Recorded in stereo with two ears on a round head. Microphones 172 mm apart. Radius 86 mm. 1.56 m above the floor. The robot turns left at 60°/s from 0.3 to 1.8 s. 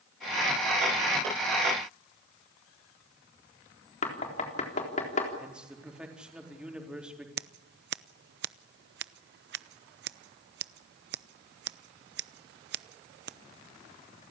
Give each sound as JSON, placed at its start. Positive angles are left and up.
{"t": 4.0, "sound": "knocking", "side_deg": 40, "distance_m": 4.0}
{"t": 5.4, "sound": "a man speaking", "side_deg": -5, "distance_m": 3.5}
{"t": 7.4, "sound": "scissors", "side_deg": -60, "distance_m": 0.7}